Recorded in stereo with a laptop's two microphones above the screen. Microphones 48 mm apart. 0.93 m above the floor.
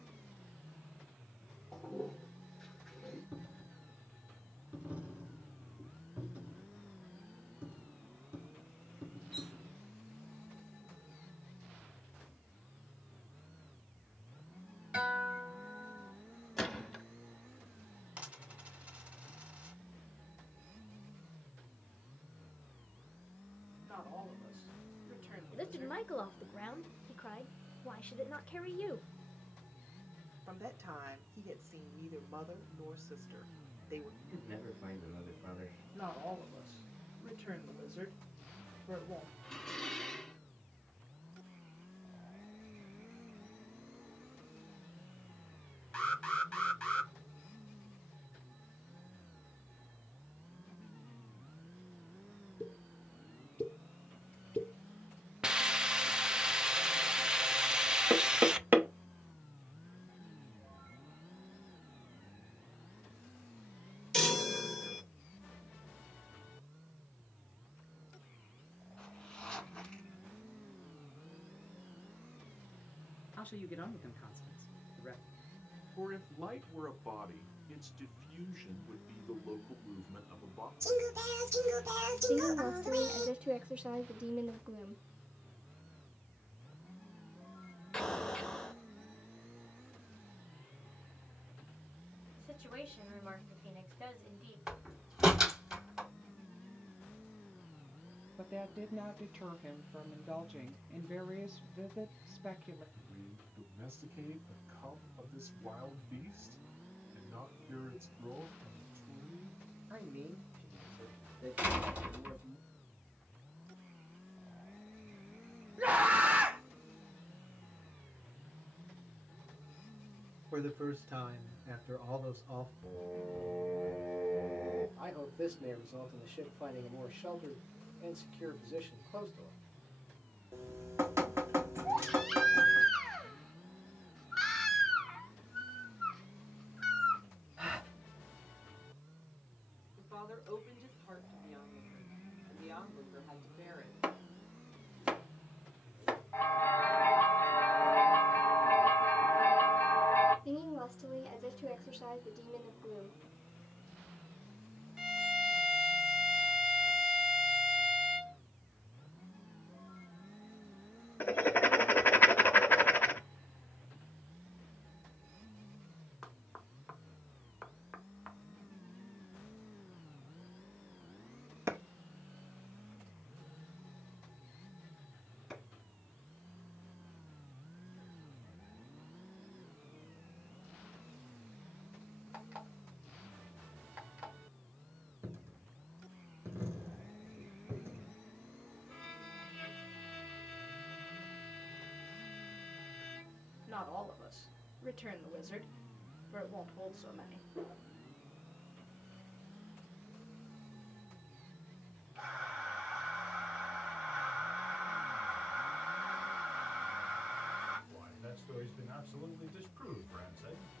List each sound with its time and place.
1.7 s a toilet flushing: 5° left (ahead or behind), 1.0 m
3.3 s a dropped coin: 30° right (ahead or behind), 1.6 m
9.3 s cutlery clinking: centre (ahead or behind), 0.7 m
14.9 s a guitar: 20° right (ahead or behind), 1.1 m
16.6 s a gunshot: 5° left (ahead or behind), 1.3 m
18.2 s a dropped coin: 30° right (ahead or behind), 1.8 m
23.9 s a woman speaking: 30° right (ahead or behind), 1.3 m
25.5 s a woman speaking: 25° left (ahead or behind), 0.7 m
30.5 s a woman speaking: 70° right (ahead or behind), 1.0 m
34.2 s a man speaking: 25° right (ahead or behind), 1.9 m
35.9 s a woman speaking: 20° right (ahead or behind), 0.8 m
39.4 s dishes clattering: 10° left (ahead or behind), 0.7 m
45.9 s an alarm: 20° left (ahead or behind), 1.0 m
52.6 s a pop: 25° left (ahead or behind), 1.5 m
55.4 s a hiss: 15° right (ahead or behind), 0.5 m
58.1 s knocking: 45° right (ahead or behind), 0.8 m
64.1 s a chime: 10° left (ahead or behind), 1.0 m
69.0 s a zipper: 15° left (ahead or behind), 1.2 m
73.4 s a man speaking: 30° left (ahead or behind), 1.5 m
76.0 s a man speaking: 5° right (ahead or behind), 0.6 m
80.8 s singing: 70° right (ahead or behind), 1.1 m
82.3 s a woman speaking: 25° right (ahead or behind), 1.0 m
87.9 s an explosion: 15° left (ahead or behind), 0.7 m
92.4 s a woman speaking: 20° right (ahead or behind), 2 m
94.7 s a door slam: 10° right (ahead or behind), 1.7 m
98.4 s a woman speaking: 15° right (ahead or behind), 0.8 m
103.0 s a man speaking: 50° right (ahead or behind), 1.6 m
109.9 s a man speaking: 35° right (ahead or behind), 1.0 m
111.6 s a door slam: 30° right (ahead or behind), 1.9 m
115.8 s a scream: 30° right (ahead or behind), 0.5 m
120.5 s a man speaking: 45° right (ahead or behind), 1.1 m
122.8 s singing: 10° right (ahead or behind), 1.6 m
125.0 s a man speaking: 15° right (ahead or behind), 2 m
130.5 s dripping: 65° right (ahead or behind), 0.8 m
131.8 s a baby crying: 5° left (ahead or behind), 0.6 m
137.6 s a gasp: 20° right (ahead or behind), 0.7 m
140.0 s a woman speaking: 35° right (ahead or behind), 2.0 m
144.0 s chopping: 20° right (ahead or behind), 1.4 m
146.3 s a bell: 50° left (ahead or behind), 0.7 m
150.4 s a woman speaking: centre (ahead or behind), 2.0 m
155.0 s a violin: 15° right (ahead or behind), 0.6 m
161.2 s writing: 45° left (ahead or behind), 0.5 m
166.2 s knocking: 10° left (ahead or behind), 0.8 m
171.7 s a clap: 65° right (ahead or behind), 0.6 m
175.5 s a clap: centre (ahead or behind), 1.9 m
182.3 s an alarm clock: 30° right (ahead or behind), 1.2 m
185.2 s a dropped coin: 60° right (ahead or behind), 1.1 m
188.9 s a violin: 5° left (ahead or behind), 1.7 m
193.7 s a woman speaking: 5° right (ahead or behind), 1.5 m
197.5 s a whoosh: 25° right (ahead or behind), 1.2 m
202.2 s breathing: 15° right (ahead or behind), 1.8 m
207.9 s a man speaking: 30° right (ahead or behind), 2.5 m